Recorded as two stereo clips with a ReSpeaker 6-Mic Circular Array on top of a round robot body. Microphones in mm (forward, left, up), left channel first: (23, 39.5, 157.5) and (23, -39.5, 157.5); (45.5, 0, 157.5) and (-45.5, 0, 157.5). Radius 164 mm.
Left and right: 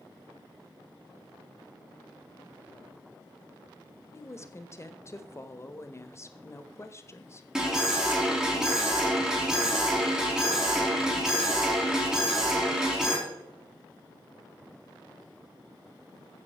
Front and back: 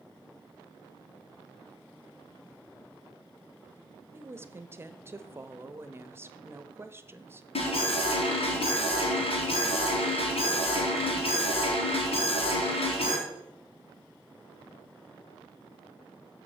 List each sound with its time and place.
4.1 s a woman speaking: 130° left, 1.2 m
7.5 s an alarm: 5° right, 4 m